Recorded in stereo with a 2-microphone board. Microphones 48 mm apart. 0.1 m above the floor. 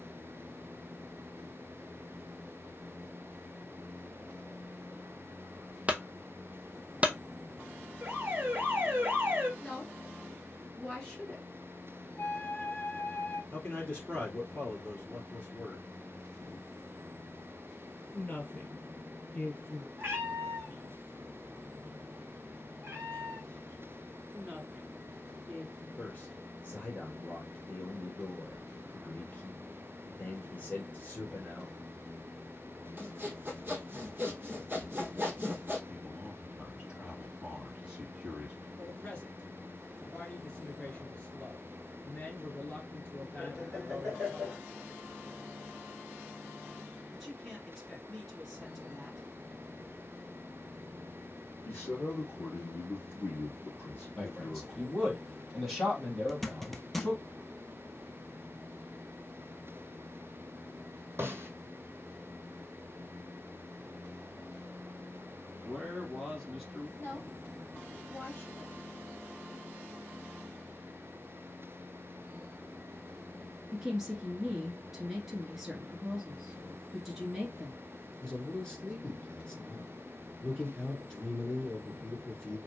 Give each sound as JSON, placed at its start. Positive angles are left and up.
{"t": 5.9, "sound": "a clunk", "side_deg": -25, "distance_m": 0.6}
{"t": 8.0, "sound": "an alarm", "side_deg": -45, "distance_m": 1.3}
{"t": 9.6, "sound": "a woman speaking", "side_deg": 15, "distance_m": 1.9}
{"t": 12.2, "sound": "a flute", "side_deg": 50, "distance_m": 2.5}
{"t": 13.5, "sound": "a man speaking", "side_deg": 25, "distance_m": 2.5}
{"t": 18.1, "sound": "a woman speaking", "side_deg": 35, "distance_m": 1.7}
{"t": 20.0, "sound": "a cat meowing", "side_deg": -50, "distance_m": 1.3}
{"t": 24.3, "sound": "a woman speaking", "side_deg": -20, "distance_m": 1.1}
{"t": 26.0, "sound": "a man speaking", "side_deg": 35, "distance_m": 2.5}
{"t": 33.0, "sound": "sawing", "side_deg": -45, "distance_m": 1.8}
{"t": 35.9, "sound": "a man speaking", "side_deg": -20, "distance_m": 2.5}
{"t": 38.8, "sound": "a man speaking", "side_deg": 25, "distance_m": 1.5}
{"t": 43.4, "sound": "laughter", "side_deg": 20, "distance_m": 3.5}
{"t": 47.1, "sound": "a man speaking", "side_deg": 0, "distance_m": 1.7}
{"t": 51.6, "sound": "a man speaking", "side_deg": 45, "distance_m": 3.0}
{"t": 54.2, "sound": "a man speaking", "side_deg": 5, "distance_m": 3.5}
{"t": 56.3, "sound": "a zipper", "side_deg": 5, "distance_m": 0.6}
{"t": 61.2, "sound": "a snare drum", "side_deg": -60, "distance_m": 0.8}
{"t": 65.6, "sound": "a man speaking", "side_deg": 0, "distance_m": 3.0}
{"t": 67.0, "sound": "a woman speaking", "side_deg": 40, "distance_m": 3.5}
{"t": 73.7, "sound": "a woman speaking", "side_deg": -5, "distance_m": 1.3}
{"t": 78.2, "sound": "a man speaking", "side_deg": 15, "distance_m": 1.2}